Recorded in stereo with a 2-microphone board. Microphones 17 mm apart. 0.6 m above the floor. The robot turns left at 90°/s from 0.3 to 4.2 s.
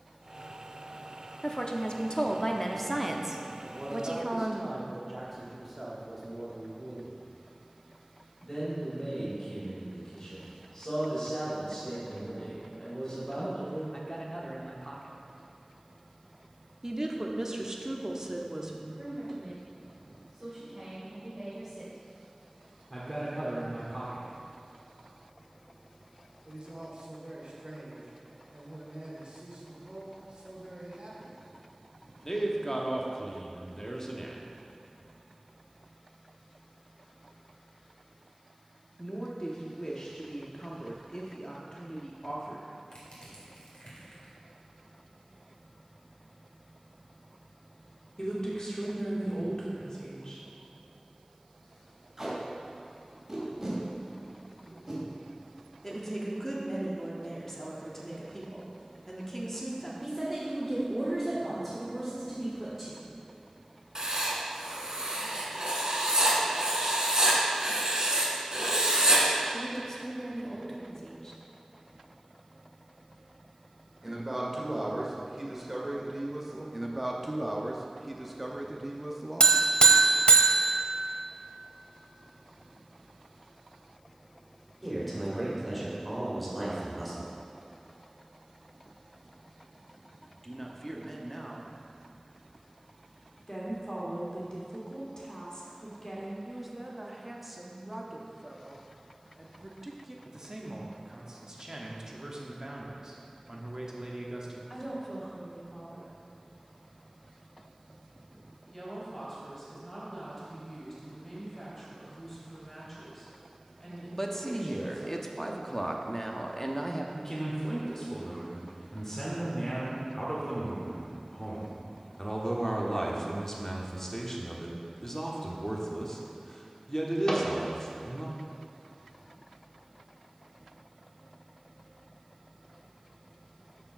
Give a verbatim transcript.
Her fortune has been told by men of science. What do you call them? Jackson himself was more than willing. Then the maid came into the kitchen, saw the salad standing ready, and was about to open. I've got another in my pocket. He did what Mister Struble said was bring her to me. So she came and he made her sit. I've got another in my pocket. It is all so very strange, and when a man is ceased to grow, so very happy. They've got off clean, and there's an end. Nor did he wish to be encumbered if the opportunity offered. He looked extraordinarily older at his age. It would take a good men and ordinaires, however, to make a people, and the king soon found. He said that he would give orders at once for horses to be put to. He looked extraordinarily older at his age. In about two hours, he discovered that he was in about two hours. He discovered that he was lost. Here, to my great pleasure, all was life and bustle. Do not fear men now. Then followed the difficult task of getting. He was then a handsome, rugged fellow. At particular, at the same moment, Constance Channing was traversing the boundaries on her way to Lady Augusta. I don't feel hungry, Father. Yellow phosphorus is not allowed to be used in the manufacture of lucifer matches. And but see here, it's five o'clock now, and I have. Can inflate this balloon and send a man out of the moon home. And although our life in this manifestation of it is often worthless, yet it is life, you know?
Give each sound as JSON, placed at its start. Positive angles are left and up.
{"t": 1.4, "sound": "a woman speaking", "azimuth_deg": 130, "distance_m": 0.7}
{"t": 3.6, "sound": "a man speaking", "azimuth_deg": -130, "distance_m": 1.2}
{"t": 8.4, "sound": "a man speaking", "side_deg": 30, "distance_m": 2.5}
{"t": 13.9, "sound": "a man speaking", "side_deg": 30, "distance_m": 1.2}
{"t": 16.8, "sound": "a woman speaking", "side_deg": -35, "distance_m": 0.9}
{"t": 19.0, "sound": "a woman speaking", "side_deg": -25, "distance_m": 2.0}
{"t": 22.9, "sound": "a man speaking", "side_deg": 20, "distance_m": 1.3}
{"t": 26.4, "sound": "a man speaking", "side_deg": -65, "distance_m": 1.9}
{"t": 32.2, "sound": "a man speaking", "side_deg": 25, "distance_m": 1.0}
{"t": 39.0, "sound": "a woman speaking", "side_deg": 35, "distance_m": 0.7}
{"t": 42.9, "sound": "crushing", "side_deg": 60, "distance_m": 2.0}
{"t": 48.2, "sound": "a woman speaking", "side_deg": 35, "distance_m": 1.9}
{"t": 52.2, "sound": "tape being pulled", "side_deg": -25, "distance_m": 3.0}
{"t": 55.8, "sound": "a woman speaking", "side_deg": 15, "distance_m": 1.4}
{"t": 60.0, "sound": "a woman speaking", "side_deg": -15, "distance_m": 1.6}
{"t": 64.0, "sound": "writing", "side_deg": -40, "distance_m": 1.5}
{"t": 69.5, "sound": "a woman speaking", "side_deg": 25, "distance_m": 1.2}
{"t": 74.0, "sound": "a man speaking", "side_deg": -15, "distance_m": 1.6}
{"t": 76.7, "sound": "a man speaking", "side_deg": -10, "distance_m": 0.6}
{"t": 79.4, "sound": "a buzzer", "side_deg": 55, "distance_m": 0.6}
{"t": 84.8, "sound": "a man speaking", "side_deg": 0, "distance_m": 2.5}
{"t": 90.3, "sound": "a man speaking", "side_deg": 15, "distance_m": 0.9}
{"t": 93.5, "sound": "a woman speaking", "side_deg": 40, "distance_m": 2.0}
{"t": 96.5, "sound": "a woman speaking", "side_deg": -15, "distance_m": 0.8}
{"t": 100.2, "sound": "a man speaking", "side_deg": -35, "distance_m": 1.1}
{"t": 104.7, "sound": "a woman speaking", "side_deg": 15, "distance_m": 1.7}
{"t": 108.7, "sound": "a woman speaking", "side_deg": 15, "distance_m": 3.0}
{"t": 114.2, "sound": "a woman speaking", "side_deg": 15, "distance_m": 0.6}
{"t": 117.1, "sound": "a man speaking", "side_deg": 20, "distance_m": 1.3}
{"t": 122.2, "sound": "a man speaking", "side_deg": 20, "distance_m": 1.1}
{"t": 127.3, "sound": "a microwave", "side_deg": 30, "distance_m": 1.1}